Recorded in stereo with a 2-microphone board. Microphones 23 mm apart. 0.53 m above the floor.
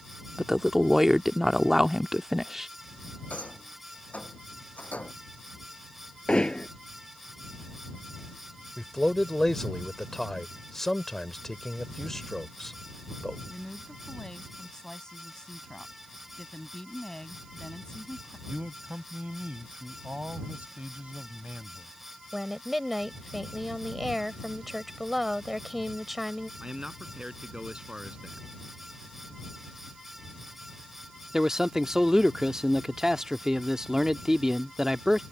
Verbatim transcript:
but the little lawyer did not allow him to finish. We floated lazily with the tide, sometimes taking a few strokes. But remove the fillets from slices of sea trout. Dip in beaten egg, then in seasoned crackers. You accompany me through all the stages of manhood. When at midnight, faintly on the air from the church below, there came the chiming. I am not prepared to go as far as that. There was something so ludicrous in the catastrophe of this learned Theban that I burst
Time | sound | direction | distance
0.4 | a woman speaking | 15° right (ahead or behind) | ?
3.3 | a rattle | 85° left | ?
6.3 | hammering | 45° left (ahead or behind) | ?
8.8 | a man speaking | 15° left (ahead or behind) | ?
13.5 | a woman speaking | 25° left (ahead or behind) | ?
18.5 | a man speaking | 75° right (ahead or behind) | ?
22.3 | a woman speaking | 5° right (ahead or behind) | ?
26.6 | a man speaking | 35° right (ahead or behind) | ?
31.3 | a man speaking | 20° right (ahead or behind) | ?